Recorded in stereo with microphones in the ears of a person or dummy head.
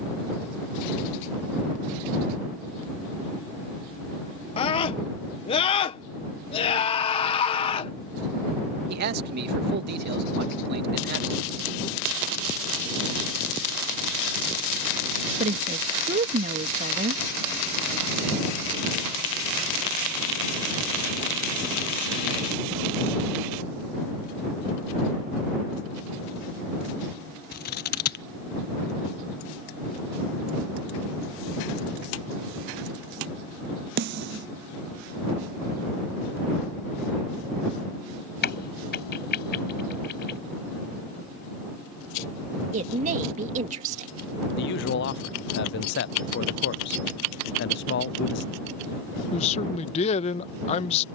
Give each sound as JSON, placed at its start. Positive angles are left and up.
{"t": 4.6, "sound": "a scream", "side_deg": 35}
{"t": 8.9, "sound": "a man speaking", "side_deg": -60}
{"t": 15.4, "sound": "a woman speaking", "side_deg": -40}
{"t": 27.5, "sound": "scissors", "side_deg": 50}
{"t": 34.0, "sound": "a snare drum", "side_deg": -60}
{"t": 38.4, "sound": "a crack", "side_deg": 60}
{"t": 42.7, "sound": "a woman speaking", "side_deg": -40}
{"t": 44.6, "sound": "a man speaking", "side_deg": 60}
{"t": 49.3, "sound": "a man speaking", "side_deg": 35}